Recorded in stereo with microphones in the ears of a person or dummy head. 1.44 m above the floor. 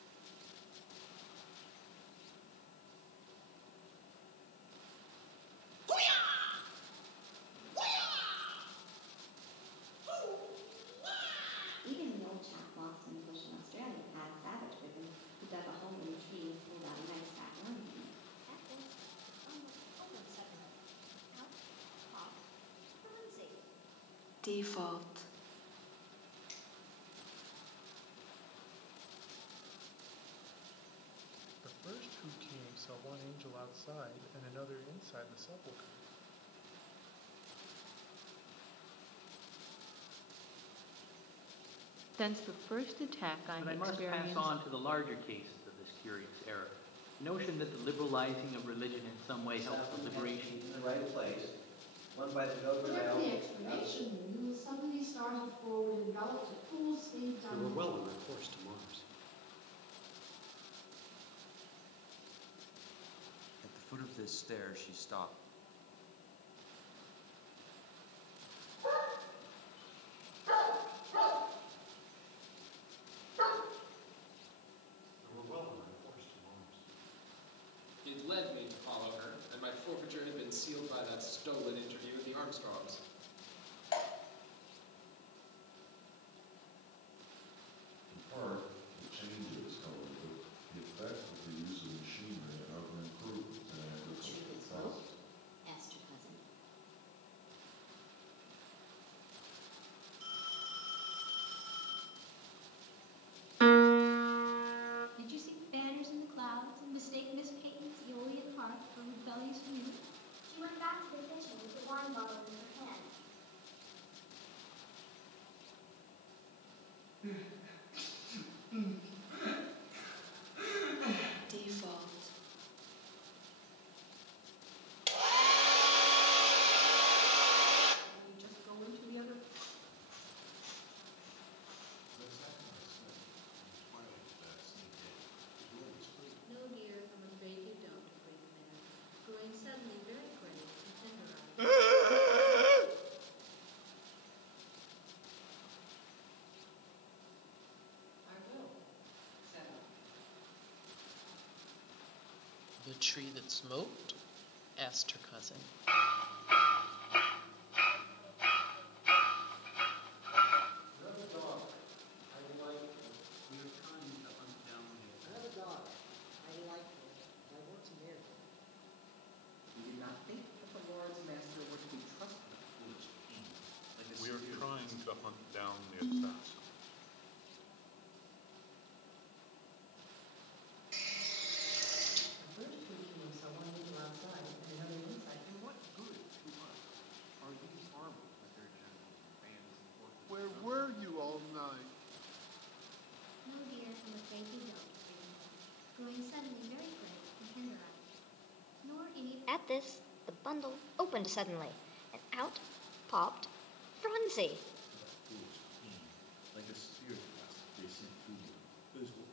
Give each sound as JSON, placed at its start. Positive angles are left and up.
{"t": 5.9, "sound": "a shout", "side_deg": -35, "distance_m": 1.3}
{"t": 11.8, "sound": "a woman speaking", "side_deg": -65, "distance_m": 3.0}
{"t": 18.5, "sound": "a woman speaking", "side_deg": -40, "distance_m": 2.5}
{"t": 24.4, "sound": "a woman speaking", "side_deg": 0, "distance_m": 1.6}
{"t": 26.5, "sound": "a finger snap", "side_deg": -40, "distance_m": 3.5}
{"t": 31.6, "sound": "a man speaking", "side_deg": 0, "distance_m": 0.9}
{"t": 42.2, "sound": "a woman speaking", "side_deg": -10, "distance_m": 0.7}
{"t": 43.6, "sound": "a man speaking", "side_deg": 5, "distance_m": 1.0}
{"t": 49.5, "sound": "a man speaking", "side_deg": -65, "distance_m": 6.5}
{"t": 52.8, "sound": "a woman speaking", "side_deg": -50, "distance_m": 8.0}
{"t": 57.5, "sound": "a man speaking", "side_deg": -25, "distance_m": 1.2}
{"t": 63.6, "sound": "a man speaking", "side_deg": 60, "distance_m": 0.8}
{"t": 68.8, "sound": "a dog barking", "side_deg": -45, "distance_m": 3.0}
{"t": 75.2, "sound": "a man speaking", "side_deg": -45, "distance_m": 6.5}
{"t": 78.0, "sound": "a man speaking", "side_deg": -75, "distance_m": 3.0}
{"t": 83.9, "sound": "dripping", "side_deg": 20, "distance_m": 2.5}
{"t": 88.1, "sound": "a man speaking", "side_deg": -35, "distance_m": 6.0}
{"t": 94.0, "sound": "a woman speaking", "side_deg": -45, "distance_m": 1.3}
{"t": 100.2, "sound": "a phone ringing", "side_deg": -75, "distance_m": 6.0}
{"t": 103.6, "sound": "a piano", "side_deg": -60, "distance_m": 1.1}
{"t": 105.2, "sound": "a woman speaking", "side_deg": -80, "distance_m": 2.0}
{"t": 110.5, "sound": "a woman speaking", "side_deg": -60, "distance_m": 8.0}
{"t": 117.2, "sound": "crying", "side_deg": -60, "distance_m": 5.0}
{"t": 121.5, "sound": "a woman speaking", "side_deg": -35, "distance_m": 3.5}
{"t": 125.1, "sound": "a hair dryer", "side_deg": -40, "distance_m": 0.8}
{"t": 128.1, "sound": "a woman speaking", "side_deg": -40, "distance_m": 2.5}
{"t": 129.5, "sound": "footsteps", "side_deg": -25, "distance_m": 5.5}
{"t": 132.1, "sound": "a man speaking", "side_deg": 25, "distance_m": 2.5}
{"t": 136.5, "sound": "a woman speaking", "side_deg": -20, "distance_m": 4.5}
{"t": 141.6, "sound": "a scream", "side_deg": -60, "distance_m": 0.9}
{"t": 148.2, "sound": "a woman speaking", "side_deg": -55, "distance_m": 7.5}
{"t": 152.8, "sound": "a woman speaking", "side_deg": 0, "distance_m": 0.8}
{"t": 155.9, "sound": "hammering", "side_deg": 10, "distance_m": 0.8}
{"t": 160.9, "sound": "a man speaking", "side_deg": -60, "distance_m": 7.0}
{"t": 163.5, "sound": "a man speaking", "side_deg": 20, "distance_m": 4.0}
{"t": 165.2, "sound": "a man speaking", "side_deg": -15, "distance_m": 3.5}
{"t": 169.8, "sound": "a man speaking", "side_deg": -60, "distance_m": 1.9}
{"t": 172.4, "sound": "a man speaking", "side_deg": -80, "distance_m": 3.0}
{"t": 174.2, "sound": "a man speaking", "side_deg": 35, "distance_m": 1.0}
{"t": 176.0, "sound": "a ringtone", "side_deg": -15, "distance_m": 0.7}
{"t": 180.9, "sound": "a running tap", "side_deg": -60, "distance_m": 1.7}
{"t": 182.4, "sound": "a man speaking", "side_deg": -35, "distance_m": 6.5}
{"t": 185.4, "sound": "a man speaking", "side_deg": -20, "distance_m": 1.4}
{"t": 190.3, "sound": "a man speaking", "side_deg": -25, "distance_m": 0.8}
{"t": 193.4, "sound": "a woman speaking", "side_deg": -85, "distance_m": 1.9}
{"t": 199.5, "sound": "a woman speaking", "side_deg": 5, "distance_m": 0.7}
{"t": 204.9, "sound": "a man speaking", "side_deg": 30, "distance_m": 3.0}